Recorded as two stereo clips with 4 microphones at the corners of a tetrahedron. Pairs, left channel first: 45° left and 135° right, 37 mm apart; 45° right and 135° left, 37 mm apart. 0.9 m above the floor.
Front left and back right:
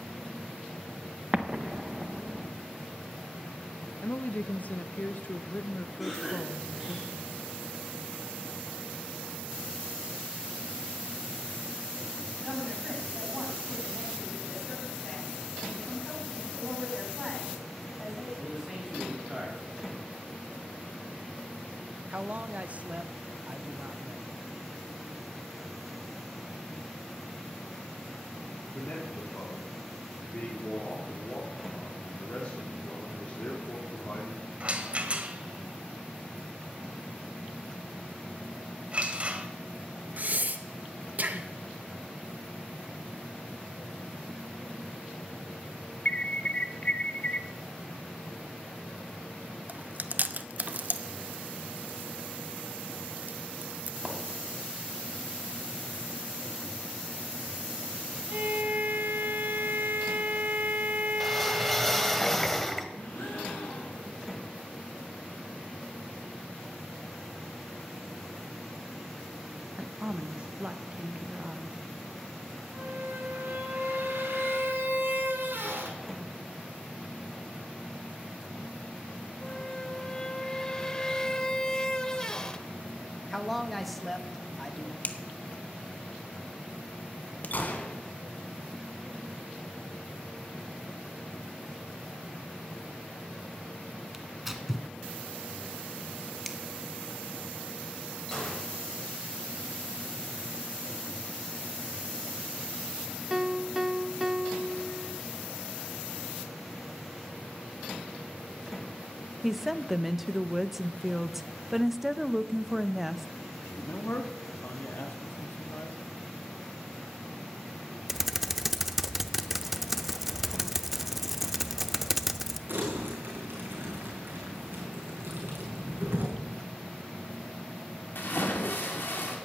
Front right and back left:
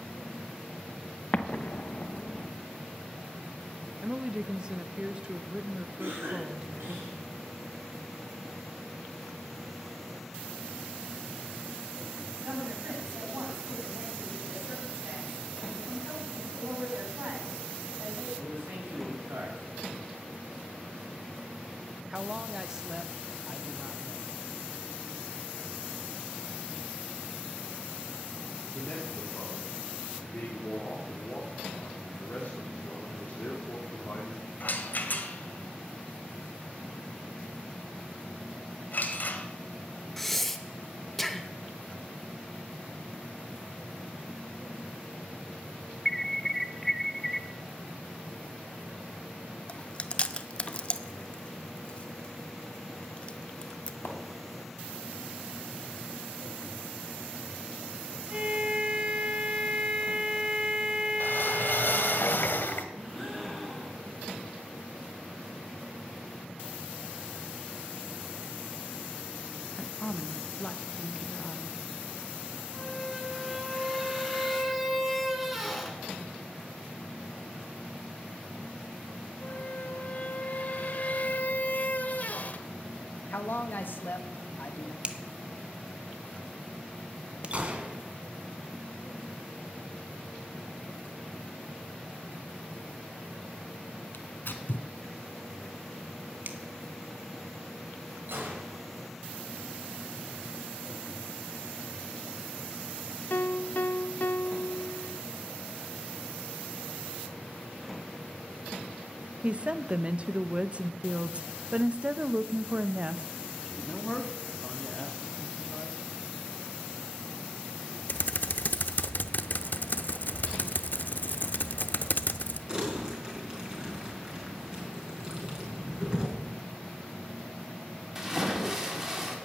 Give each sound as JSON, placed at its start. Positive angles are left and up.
{"t": 1.3, "sound": "an explosion", "azimuth_deg": -75, "distance_m": 0.8}
{"t": 4.0, "sound": "a woman speaking", "azimuth_deg": 80, "distance_m": 0.6}
{"t": 6.0, "sound": "a cough", "azimuth_deg": 140, "distance_m": 7.0}
{"t": 12.4, "sound": "a woman speaking", "azimuth_deg": 135, "distance_m": 7.0}
{"t": 18.4, "sound": "a man speaking", "azimuth_deg": 145, "distance_m": 7.0}
{"t": 22.1, "sound": "a man speaking", "azimuth_deg": -155, "distance_m": 0.5}
{"t": 28.7, "sound": "a man speaking", "azimuth_deg": 0, "distance_m": 3.0}
{"t": 34.6, "sound": "a rattle", "azimuth_deg": -80, "distance_m": 1.5}
{"t": 40.2, "sound": "breathing", "azimuth_deg": -125, "distance_m": 0.9}
{"t": 46.0, "sound": "an alarm", "azimuth_deg": 40, "distance_m": 0.7}
{"t": 49.7, "sound": "chewing", "azimuth_deg": -100, "distance_m": 0.6}
{"t": 54.0, "sound": "a splash", "azimuth_deg": -70, "distance_m": 2.5}
{"t": 58.3, "sound": "a violin", "azimuth_deg": -165, "distance_m": 2.5}
{"t": 61.2, "sound": "a whoosh", "azimuth_deg": -35, "distance_m": 1.3}
{"t": 63.0, "sound": "a gasp", "azimuth_deg": 50, "distance_m": 5.0}
{"t": 69.8, "sound": "a woman speaking", "azimuth_deg": -95, "distance_m": 0.8}
{"t": 72.7, "sound": "a squeak", "azimuth_deg": -140, "distance_m": 3.0}
{"t": 79.4, "sound": "a squeak", "azimuth_deg": -20, "distance_m": 0.8}
{"t": 83.3, "sound": "a man speaking", "azimuth_deg": -45, "distance_m": 1.2}
{"t": 85.0, "sound": "a finger snap", "azimuth_deg": 85, "distance_m": 1.0}
{"t": 87.5, "sound": "a gunshot", "azimuth_deg": 80, "distance_m": 2.0}
{"t": 94.1, "sound": "tearing paper", "azimuth_deg": -50, "distance_m": 1.6}
{"t": 96.5, "sound": "a finger snap", "azimuth_deg": 135, "distance_m": 1.3}
{"t": 98.3, "sound": "a gunshot", "azimuth_deg": 120, "distance_m": 5.0}
{"t": 103.3, "sound": "a piano", "azimuth_deg": -60, "distance_m": 0.6}
{"t": 109.4, "sound": "a woman speaking", "azimuth_deg": 150, "distance_m": 0.6}
{"t": 113.5, "sound": "a man speaking", "azimuth_deg": 30, "distance_m": 1.7}
{"t": 118.1, "sound": "typing on a keyboard", "azimuth_deg": -50, "distance_m": 0.6}
{"t": 122.7, "sound": "crumpling", "azimuth_deg": -155, "distance_m": 4.5}
{"t": 128.2, "sound": "a splash", "azimuth_deg": 60, "distance_m": 2.5}